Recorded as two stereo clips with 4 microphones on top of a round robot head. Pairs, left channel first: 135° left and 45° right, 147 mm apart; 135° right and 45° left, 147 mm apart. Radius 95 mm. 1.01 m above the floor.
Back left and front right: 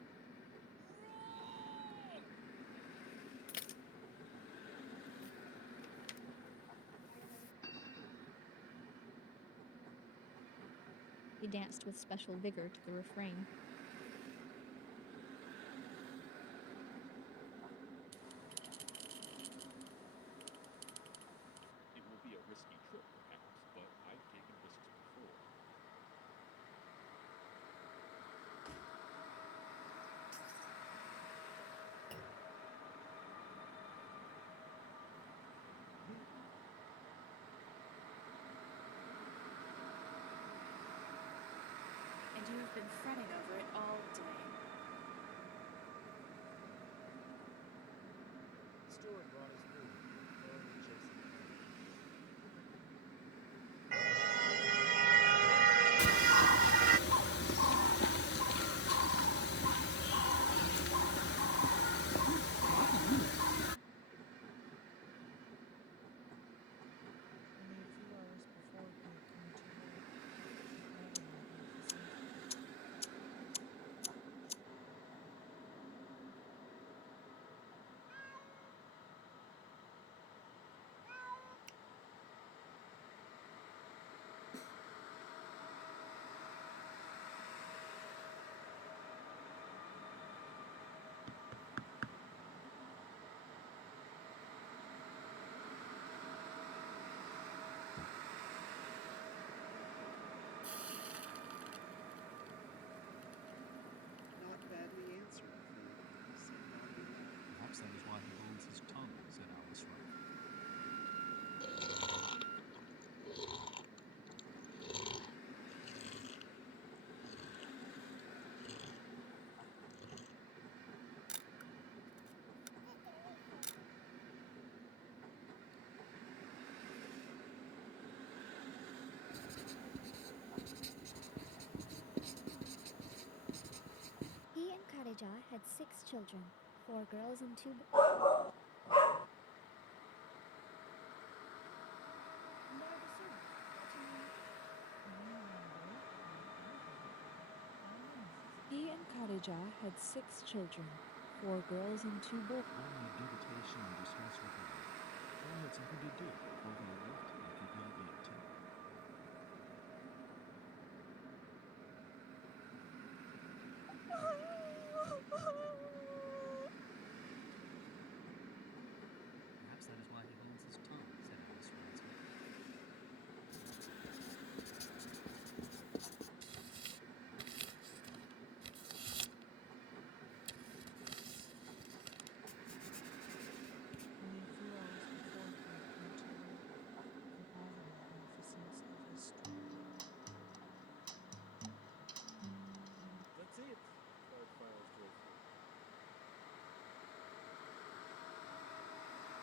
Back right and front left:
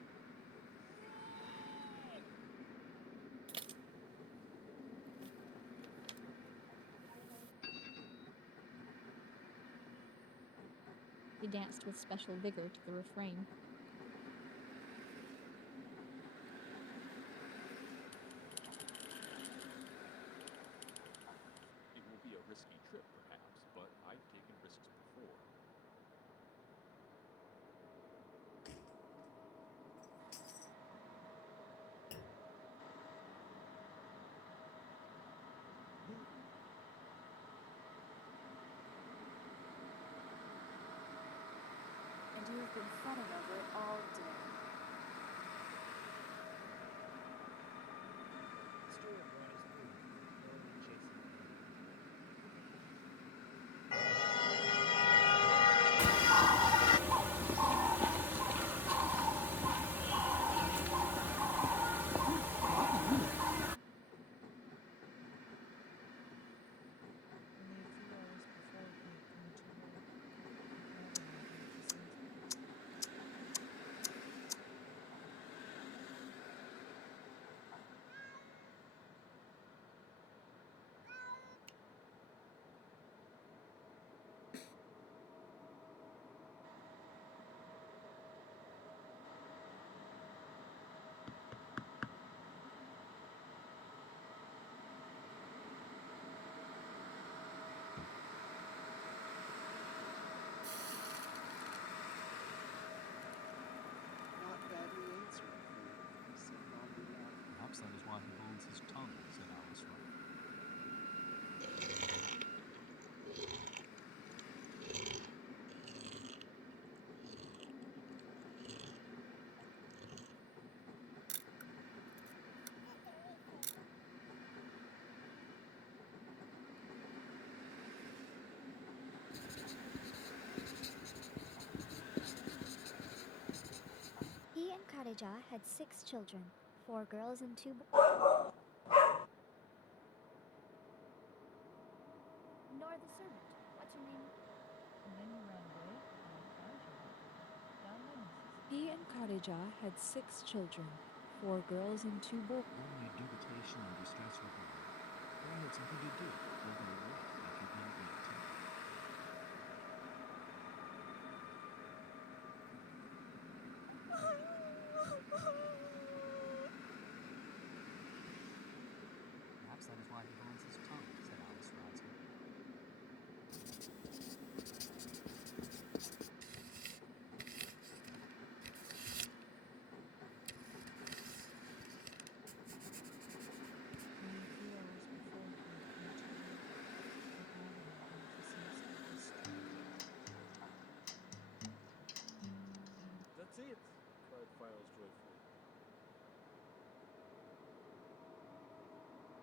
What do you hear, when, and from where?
0.8 s a shout: straight ahead
3.5 s dishes clattering: 100° left
7.6 s a bell: 155° right
11.4 s a woman speaking: 95° left
18.1 s a bell: 55° right
21.9 s a man speaking: 165° left
28.6 s keys jangling: 125° right
32.1 s a clunk: 140° right
36.0 s breathing: 155° left
42.4 s a woman speaking: 25° right
48.9 s a man speaking: 65° left
53.9 s a car horn: 75° right
56.0 s a bird: 120° left
67.6 s a woman speaking: 95° right
71.2 s ticking: 160° left
78.1 s a cat meowing: 35° left
81.7 s a finger snap: 10° right
84.5 s a snare drum: 155° right
91.3 s knocking: 50° right
98.0 s a thud: straight behind
100.6 s frying: 35° left
104.4 s a woman speaking: 165° left
107.5 s a man speaking: 75° right
110.1 s a flute: straight ahead
111.6 s chewing: 80° left
115.7 s chewing: 90° left
121.3 s a camera shutter: 40° left
122.8 s a child speaking: 90° right
129.3 s writing: 85° right
134.6 s a woman speaking: 130° left
137.9 s a shout: 175° right
142.7 s a woman speaking: 120° left
145.1 s a woman speaking: 130° left
148.7 s a woman speaking: straight behind
152.7 s a man speaking: 170° right
163.9 s crying: 140° right
169.6 s a man speaking: 115° left
173.5 s writing: 175° right
176.4 s tearing paper: 10° left
182.5 s writing: 55° left
184.2 s a woman speaking: 5° left
189.4 s a guitar: 105° right
193.3 s a man speaking: 50° right